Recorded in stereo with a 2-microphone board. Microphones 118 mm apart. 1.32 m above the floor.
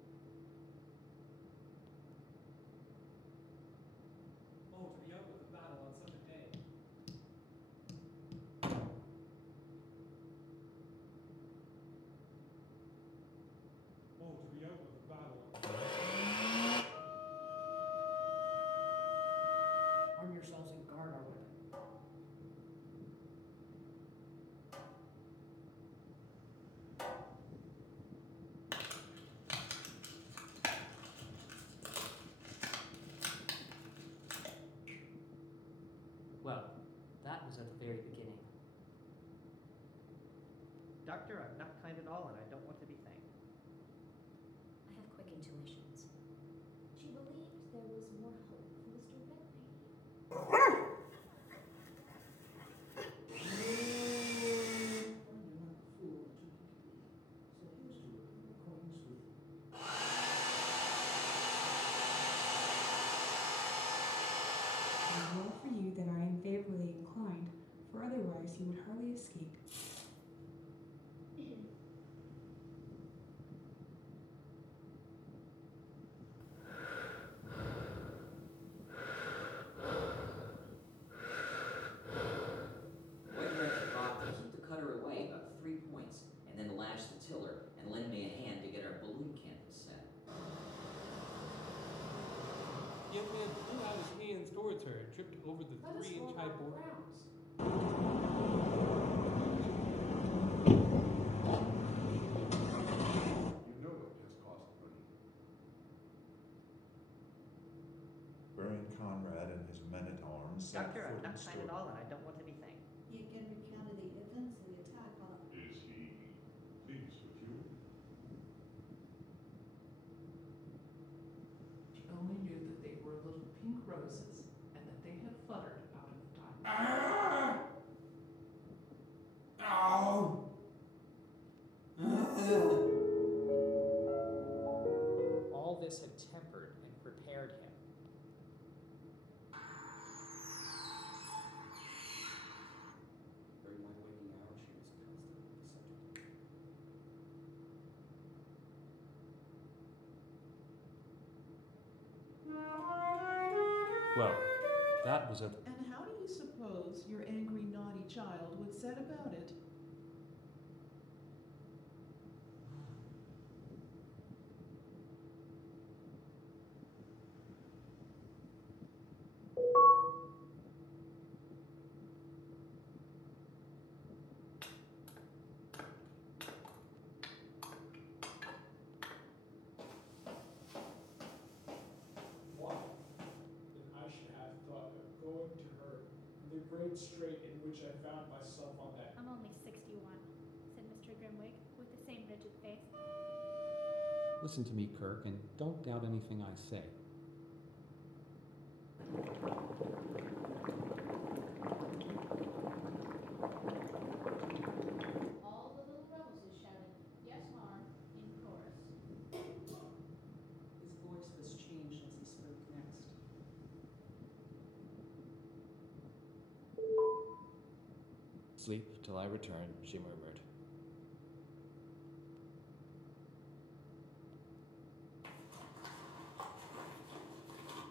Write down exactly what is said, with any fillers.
Oh, to be out with the battle on such a day. Oh, to be out with the battle. Arm yourselves and guard our women. Well, that was at the very beginning. Doctor, I'm not kind at all, and I don't want to be thanked. I have quick intuitions. She believed there was more hope for Mister Red Lady. More for you than I am favorably inclined, for otherwise you would hardly escape. Three points, and then lash the tiller and lend me a hand to get our balloon canvas set. Young man pulled out his hands towards her and tripped over the three-inch high board. You know it just cost money. Baron Conrad and his men-at-arms. Doctor, I'm not kind at all, and I don't want to be thanked. He again recounted the events of the attack on... Is he pleased with you? He only knew that they were little pink roses and that they had fluttered out of time. Ah! Ow! All this had tempered and prepared him. During my waking hours, she was constantly the subject. Well, that was a... And how do you suppose your angry, naughty child would set about it? Going to her, the great strait in which I found myself on that. I'm only sixty-one, said Mister Grimwig, with the same rigid face. Listen to me, Kirk, and don't doubt anything I say. All the little rebels shouted, "Yes, Marm," in chorus. His voice was changed as he spoke next. Sleep till I return, she murmured.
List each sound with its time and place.
4.7 s a man speaking: 30° left (ahead or behind), 2 m; by 6.6 s 10° left (ahead or behind), 4 m
6.1 s tapping: 65° left (ahead or behind), 0.8 m
8.6 s a door slam: 55° right (ahead or behind), 0.7 m
14.2 s a man speaking: 75° right (ahead or behind), 1.2 m
15.5 s a blender: 40° left (ahead or behind), 0.7 m
16.9 s a flute: 75° right (ahead or behind), 2.5 m
20.2 s a man speaking: 70° right (ahead or behind), 1.5 m
21.7 s a cupboard door: centre (ahead or behind), 2.5 m
28.7 s crumpling: 20° right (ahead or behind), 1.4 m
34.9 s a finger snap: 75° right (ahead or behind), 4 m
36.4 s a man speaking: 40° left (ahead or behind), 1.0 m
41.1 s a man speaking: 10° right (ahead or behind), 0.7 m
44.9 s a woman speaking: centre (ahead or behind), 1.6 m
47.0 s a woman speaking: 10° right (ahead or behind), 2.5 m
50.3 s a dog barking: 20° left (ahead or behind), 0.7 m
53.3 s a blender: 75° right (ahead or behind), 2.5 m
55.1 s a man speaking: 50° right (ahead or behind), 2.5 m
59.7 s a hair dryer: 25° right (ahead or behind), 5.5 m
65.1 s a woman speaking: 65° left (ahead or behind), 1.7 m
69.7 s tearing paper: 55° left (ahead or behind), 1.4 m
71.4 s laughter: 70° right (ahead or behind), 1.1 m
76.4 s breathing: 15° left (ahead or behind), 1.4 m
83.3 s a man speaking: 35° left (ahead or behind), 2 m
90.3 s a squeak: 40° right (ahead or behind), 3.5 m
93.1 s a man speaking: 60° left (ahead or behind), 1.0 m
95.8 s a woman speaking: 35° right (ahead or behind), 5 m
97.6 s a door slam: 70° left (ahead or behind), 0.6 m
103.6 s a man speaking: 80° right, 2 m
108.6 s a man speaking: 85° left, 1.2 m
110.7 s a man speaking: 5° right (ahead or behind), 1.5 m
113.1 s a woman speaking: 65° right (ahead or behind), 2.5 m
115.5 s a man speaking: 80° right, 2.5 m
121.9 s a woman speaking: 15° right (ahead or behind), 2 m
126.6 s a shout: 55° right (ahead or behind), 2 m
132.5 s a piano: 60° left (ahead or behind), 1.1 m
135.5 s a man speaking: 40° left (ahead or behind), 0.8 m
139.5 s a bird: 55° right (ahead or behind), 0.6 m
143.6 s a man speaking: 60° right (ahead or behind), 2.0 m
146.2 s a finger snap: 45° right (ahead or behind), 0.9 m
152.4 s a flute: 55° right (ahead or behind), 2.5 m
154.2 s a man speaking: 45° right (ahead or behind), 0.7 m
155.7 s a woman speaking: centre (ahead or behind), 1.8 m
162.6 s a phone buzzing: 70° right (ahead or behind), 4 m
169.6 s an alarm: 20° left (ahead or behind), 3.5 m
174.6 s chopping: 10° left (ahead or behind), 1.5 m
179.8 s footsteps: 5° left (ahead or behind), 2.5 m; by 183.4 s 5° right (ahead or behind), 4.5 m
182.5 s a man speaking: 70° right (ahead or behind), 3 m
189.2 s a woman speaking: 10° right (ahead or behind), 1.1 m
192.9 s a flute: 65° right (ahead or behind), 2.5 m
194.4 s a man speaking: 50° right (ahead or behind), 0.5 m
199.0 s boiling: 15° right (ahead or behind), 0.7 m
205.4 s a woman speaking: 45° right (ahead or behind), 1.5 m
209.3 s a splash: 80° right, 3.5 m
210.8 s a woman speaking: 10° left (ahead or behind), 3.5 m
216.8 s an alarm: 70° right (ahead or behind), 1.8 m
218.6 s a man speaking: 55° right (ahead or behind), 0.6 m
225.2 s a zipper: 50° right (ahead or behind), 1.6 m